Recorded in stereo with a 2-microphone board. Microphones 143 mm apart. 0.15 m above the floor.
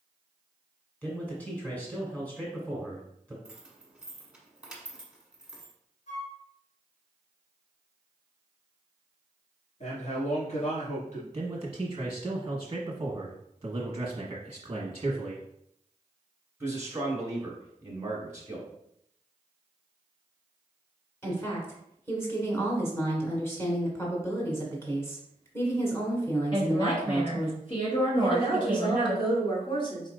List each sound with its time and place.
1.0 s a man speaking: 10° left (ahead or behind), 1.8 m
3.5 s keys jangling: 5° right (ahead or behind), 1.3 m
6.1 s a flute: 50° left (ahead or behind), 2.5 m
9.8 s a man speaking: 55° left (ahead or behind), 2.5 m
11.3 s a man speaking: 25° right (ahead or behind), 1.3 m
16.6 s a man speaking: 15° right (ahead or behind), 1.2 m
21.2 s a woman speaking: 15° left (ahead or behind), 1.5 m
26.5 s a woman speaking: 40° left (ahead or behind), 2.5 m
28.1 s a woman speaking: 35° left (ahead or behind), 1.7 m